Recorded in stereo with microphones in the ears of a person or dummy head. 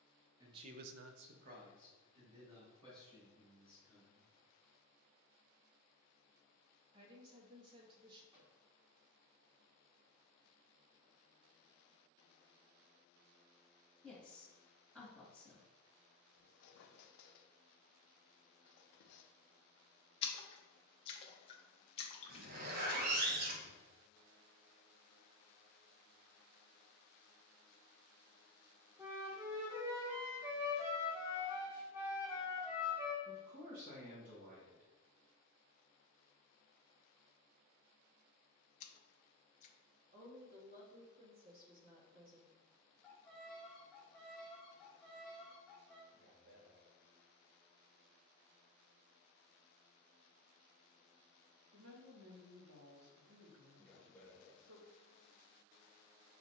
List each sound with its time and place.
0.4 s a man speaking: 20° right (ahead or behind), 0.8 m
6.9 s a woman speaking: 25° right (ahead or behind), 1.0 m
8.3 s a microwave: 25° right (ahead or behind), 1.6 m
14.0 s a woman speaking: 5° right (ahead or behind), 1.4 m
16.3 s a squeak: 75° left (ahead or behind), 0.6 m
20.2 s a splash: 35° left (ahead or behind), 0.8 m
22.3 s a zipper: 55° right (ahead or behind), 1.0 m
29.0 s a flute: 10° right (ahead or behind), 0.9 m
33.2 s a man speaking: 55° right (ahead or behind), 1.1 m
38.8 s a splash: 35° left (ahead or behind), 0.7 m
40.1 s a woman speaking: 45° right (ahead or behind), 1.9 m
43.0 s a violin: centre (ahead or behind), 0.8 m
46.1 s a man speaking: 65° right (ahead or behind), 1.4 m
51.7 s a woman speaking: 80° right, 1.1 m
53.8 s a man speaking: centre (ahead or behind), 1.1 m